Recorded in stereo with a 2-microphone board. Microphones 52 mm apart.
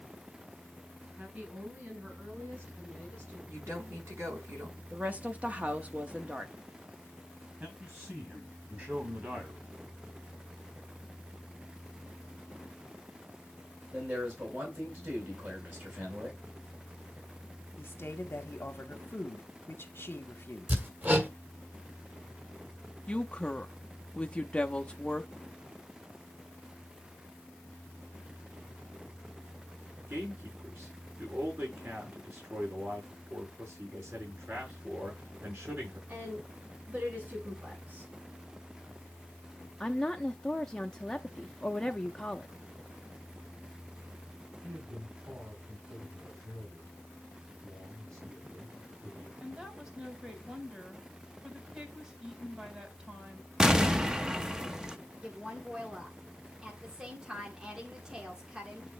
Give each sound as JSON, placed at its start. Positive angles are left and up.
{"t": 1.2, "sound": "a woman speaking", "side_deg": -35, "distance_m": 3.5}
{"t": 3.5, "sound": "a woman speaking", "side_deg": -60, "distance_m": 4.5}
{"t": 4.9, "sound": "a woman speaking", "side_deg": -30, "distance_m": 1.0}
{"t": 7.6, "sound": "a man speaking", "side_deg": -40, "distance_m": 4.5}
{"t": 13.9, "sound": "a man speaking", "side_deg": -50, "distance_m": 4.5}
{"t": 17.8, "sound": "a woman speaking", "side_deg": 50, "distance_m": 1.4}
{"t": 20.7, "sound": "hammering", "side_deg": -40, "distance_m": 1.8}
{"t": 23.1, "sound": "a woman speaking", "side_deg": 20, "distance_m": 0.6}
{"t": 30.0, "sound": "a man speaking", "side_deg": -60, "distance_m": 6.5}
{"t": 36.1, "sound": "a woman speaking", "side_deg": -45, "distance_m": 7.5}
{"t": 39.8, "sound": "a woman speaking", "side_deg": 10, "distance_m": 0.5}
{"t": 44.6, "sound": "a man speaking", "side_deg": -70, "distance_m": 5.5}
{"t": 49.4, "sound": "a woman speaking", "side_deg": -15, "distance_m": 3.0}
{"t": 53.6, "sound": "an explosion", "side_deg": -15, "distance_m": 0.6}
{"t": 55.2, "sound": "a woman speaking", "side_deg": -15, "distance_m": 1.6}